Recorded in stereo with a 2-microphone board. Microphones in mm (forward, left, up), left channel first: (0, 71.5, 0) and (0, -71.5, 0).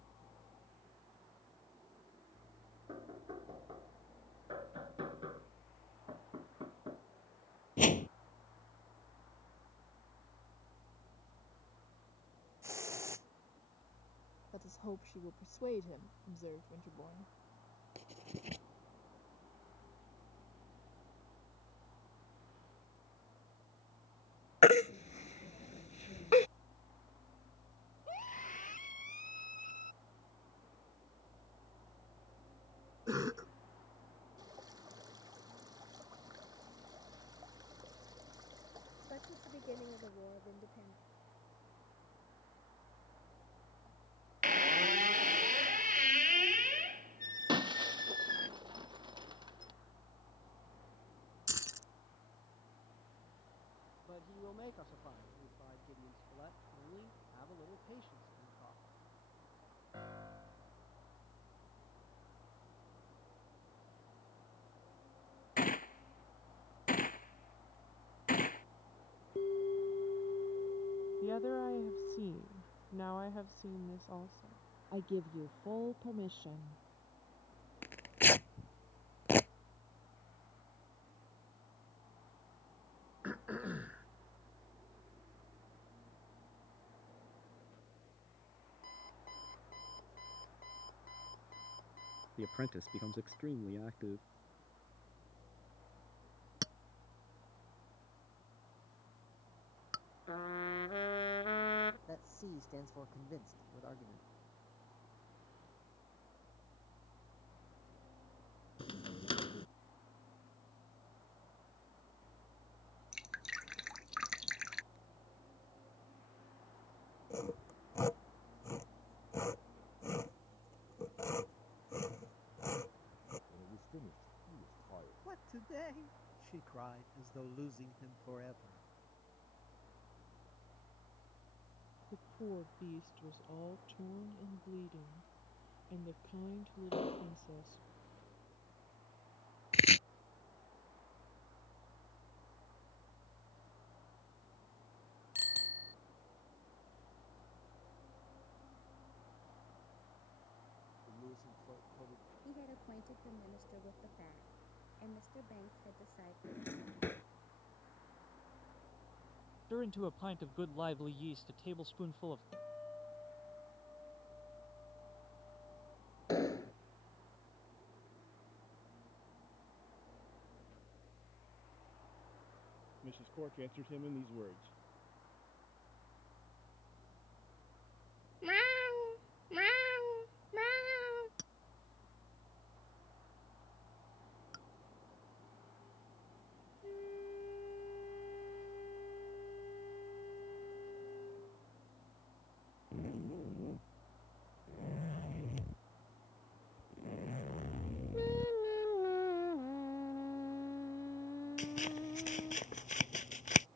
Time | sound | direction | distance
2.9 | knocking | 35° right (ahead or behind) | ?
7.8 | a whoosh | 70° left (ahead or behind) | ?
12.6 | a hiss | 20° right (ahead or behind) | ?
14.5 | a woman speaking | 50° left (ahead or behind) | ?
17.9 | writing | 50° right (ahead or behind) | ?
24.6 | a baby crying | 55° left (ahead or behind) | ?
28.1 | a scream | 65° left (ahead or behind) | ?
33.1 | a cough | 25° right (ahead or behind) | ?
34.4 | dripping | 25° right (ahead or behind) | ?
39.1 | a woman speaking | 75° left (ahead or behind) | ?
44.4 | a squeak | 70° right (ahead or behind) | ?
47.5 | breaking glass | 35° right (ahead or behind) | ?
51.5 | keys jangling | 20° right (ahead or behind) | ?
54.1 | a man speaking | 35° left (ahead or behind) | ?
59.9 | a piano | 25° right (ahead or behind) | ?
65.6 | a gunshot | 70° left (ahead or behind) | ?
69.3 | a bell | 70° left (ahead or behind) | ?
71.2 | a woman speaking | 15° left (ahead or behind) | ?
74.9 | a woman speaking | 30° right (ahead or behind) | ?
77.8 | tearing paper | 15° left (ahead or behind) | ?
83.2 | throat clearing | 10° right (ahead or behind) | ?
88.8 | an alarm clock | 80° left | ?
92.4 | a man speaking | 10° right (ahead or behind) | ?
96.6 | a clink | 25° right (ahead or behind) | ?
100.3 | a trumpet | 35° left (ahead or behind) | ?
102.1 | a man speaking | 20° left (ahead or behind) | ?
108.8 | a crack | 40° left (ahead or behind) | ?
113.1 | dripping | 5° right (ahead or behind) | ?
117.3 | sawing | 20° left (ahead or behind) | ?
123.5 | a man speaking | 50° left (ahead or behind) | ?
125.2 | a man speaking | 5° left (ahead or behind) | ?
132.1 | a woman speaking | 65° left (ahead or behind) | ?
136.9 | an explosion | 40° left (ahead or behind) | ?
139.7 | chopping | 50° left (ahead or behind) | ?
145.3 | a bicycle bell | 15° right (ahead or behind) | ?
151.1 | a man speaking | 25° left (ahead or behind) | ?
152.4 | a woman speaking | 75° left (ahead or behind) | ?
156.4 | a drawer | 15° left (ahead or behind) | ?
159.7 | a man speaking | 5° left (ahead or behind) | ?
162.5 | a guitar | 5° left (ahead or behind) | ?
166.3 | an explosion | 25° left (ahead or behind) | ?
173.0 | a man speaking | 10° right (ahead or behind) | ?
178.4 | a cat meowing | 5° right (ahead or behind) | ?
181.4 | a clink | 25° right (ahead or behind) | ?
186.8 | a flute | 60° left (ahead or behind) | ?
192.9 | a zipper | 60° left (ahead or behind) | ?
198.1 | singing | 20° left (ahead or behind) | ?
201.6 | scissors | 60° left (ahead or behind) | ?